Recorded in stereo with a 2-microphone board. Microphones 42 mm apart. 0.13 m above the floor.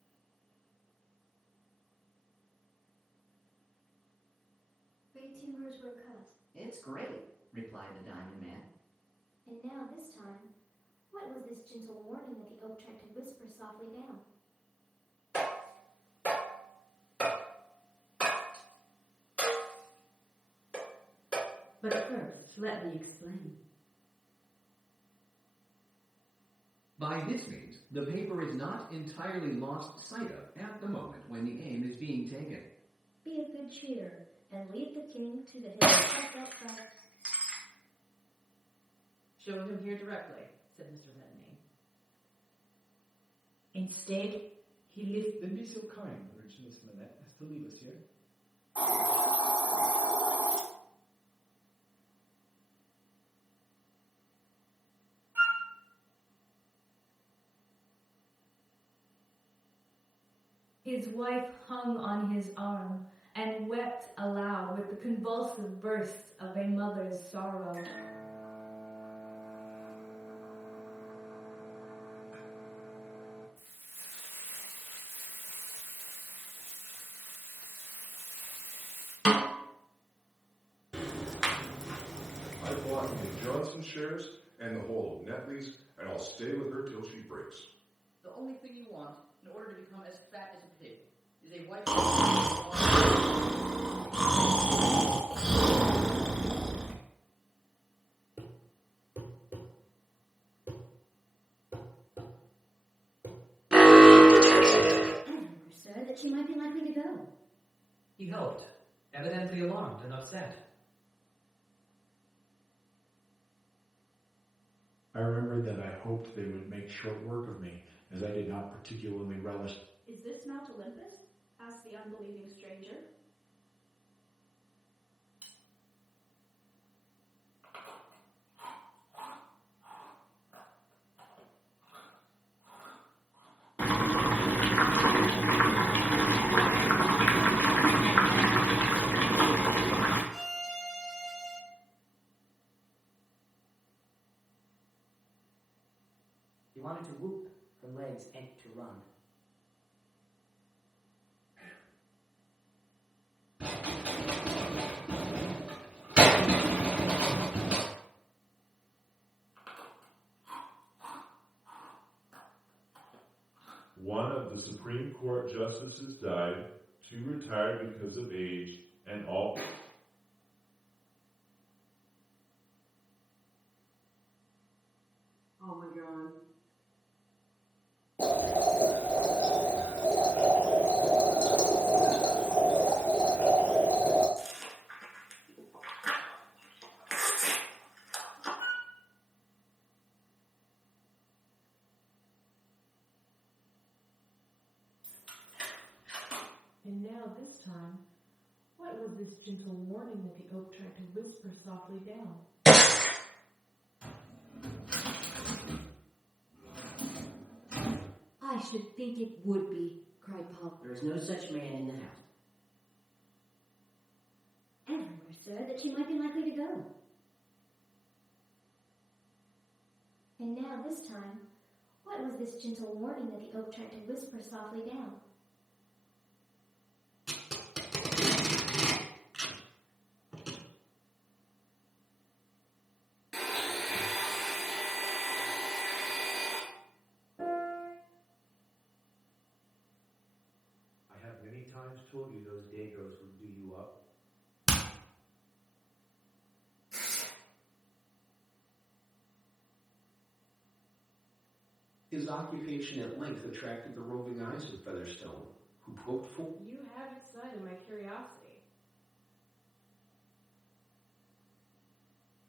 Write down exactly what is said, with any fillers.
Eighteen words were cut. It's great, replied the Diamond Man. And now this time, what was this gentle warning that the oak tried to whisper softly down? But first, let me explain. By this means, the paper is not entirely lost sight of at the moment when the aim is being taken. Be of good cheer, and lead the king to the hill outside. Show him here directly, said Mister Redney. Instead, he lives... Then be so kind, urged Miss Manette, as to leave us here. His wife hung on his arm and wept aloud with the convulsive bursts of a mother's sorrow. I bought me Johnson shares and the whole of Netley's, and I'll stay with her till she breaks. The only thing you want, in order to become as fat as a pig, is a white... Sir, that she might be likely to go. He hoped, evidently alarmed and upset. I remember that I hoped they would make short work of me, as I did not particularly relish. Is this Mount Olympus? Asked the unbelieving stranger. He wanted to whoop. Her legs ached to run. One of the Supreme Court justices died, two retired because of age, and all... Oh my God. And now this time, what was this gentle warning that the oak tried to whisper softly down? I should think it would be, cried Paul. There is no such man in the house. Everywhere, sir, that she might be likely to go. And now this time, what was this gentle warning that the oak tried to whisper softly down? Times told you those Dagos would do you up. His occupation at length attracted the roving eyes of Featherstone, who poked for... You have excited my curiosity.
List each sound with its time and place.
5.1 s a woman speaking: centre (ahead or behind), 1.7 m; by 6.4 s 15° right (ahead or behind), 1.5 m
6.5 s a man speaking: 25° left (ahead or behind), 1.5 m
9.5 s a woman speaking: 30° left (ahead or behind), 1.8 m
15.3 s tapping: 30° left (ahead or behind), 1.8 m
21.8 s a woman speaking: 30° left (ahead or behind), 1.4 m
27.0 s a man speaking: 25° right (ahead or behind), 1.2 m
33.2 s a woman speaking: 15° left (ahead or behind), 1.5 m
35.8 s breaking glass: 30° right (ahead or behind), 0.6 m
39.4 s a woman speaking: 15° left (ahead or behind), 1.0 m
43.7 s a woman speaking: 30° left (ahead or behind), 1.3 m
45.4 s a man speaking: 20° left (ahead or behind), 1.1 m
48.8 s a hiss: 55° left (ahead or behind), 1.5 m
55.4 s a flute: 60° right (ahead or behind), 0.7 m
60.9 s a woman speaking: centre (ahead or behind), 1.1 m
67.7 s a microwave: 10° right (ahead or behind), 1.0 m
73.6 s frying: 75° left (ahead or behind), 1.9 m
79.2 s a snare drum: 15° left (ahead or behind), 0.9 m
80.9 s ticking: 10° left (ahead or behind), 0.6 m
82.6 s a man speaking: 5° left (ahead or behind), 1.5 m
88.2 s a man speaking: 20° left (ahead or behind), 1.3 m
91.9 s snoring: 15° right (ahead or behind), 0.5 m
98.4 s a thud: 50° right (ahead or behind), 0.9 m
103.7 s an alarm: 20° right (ahead or behind), 0.8 m
105.2 s a woman speaking: 10° right (ahead or behind), 1.7 m
108.2 s a man speaking: 30° left (ahead or behind), 1.8 m
115.1 s a man speaking: 20° left (ahead or behind), 1.4 m
120.1 s a woman speaking: 25° right (ahead or behind), 1.1 m
125.4 s cutlery clinking: 25° right (ahead or behind), 0.7 m
127.6 s chewing: 35° right (ahead or behind), 1.4 m
133.8 s boiling: 45° left (ahead or behind), 0.5 m
140.3 s a violin: 5° left (ahead or behind), 0.6 m
146.8 s a man speaking: 5° right (ahead or behind), 1.3 m
151.6 s whispering: 25° left (ahead or behind), 1.7 m
153.6 s a rattle: 25° right (ahead or behind), 1.5 m
159.6 s chewing: 5° left (ahead or behind), 1.2 m
164.0 s a man speaking: 30° right (ahead or behind), 1.4 m
169.6 s a snare drum: 30° left (ahead or behind), 0.5 m
175.6 s a woman speaking: 25° right (ahead or behind), 1.5 m
178.2 s boiling: 45° left (ahead or behind), 0.9 m
184.4 s chewing: 5° right (ahead or behind), 0.7 m
188.6 s a flute: 75° right (ahead or behind), 0.6 m
195.0 s keys jangling: 15° left (ahead or behind), 1.5 m
196.8 s a woman speaking: 40° right (ahead or behind), 1.4 m
202.7 s breaking glass: 5° left (ahead or behind), 0.8 m
204.0 s a cupboard door: 20° left (ahead or behind), 1.5 m
208.4 s a woman speaking: centre (ahead or behind), 1.2 m
210.8 s a man speaking: centre (ahead or behind), 1.6 m
214.9 s a woman speaking: 20° left (ahead or behind), 1.1 m
220.4 s a woman speaking: 10° left (ahead or behind), 1.4 m
227.3 s tape being pulled: 5° right (ahead or behind), 0.7 m
233.3 s a blender: 10° left (ahead or behind), 0.7 m
237.4 s a piano: 10° left (ahead or behind), 1.7 m
241.1 s a man speaking: 40° left (ahead or behind), 1.5 m
244.7 s hammering: 5° right (ahead or behind), 0.8 m
246.9 s tearing paper: 10° left (ahead or behind), 1.7 m
252.1 s a man speaking: 10° left (ahead or behind), 1.8 m
256.5 s a woman speaking: 20° left (ahead or behind), 1.7 m